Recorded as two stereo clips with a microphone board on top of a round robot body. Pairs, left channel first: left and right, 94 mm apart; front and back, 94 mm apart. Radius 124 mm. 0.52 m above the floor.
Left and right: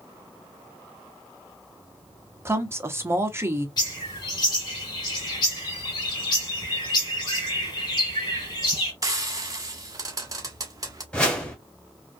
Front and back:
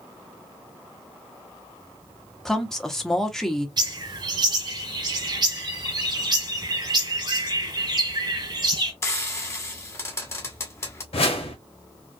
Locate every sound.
2.5 s a woman speaking: 80° right, 1.3 m
3.8 s a bird: 135° left, 2 m
9.0 s frying: 50° right, 1.7 m
11.1 s a whoosh: 10° left, 1.6 m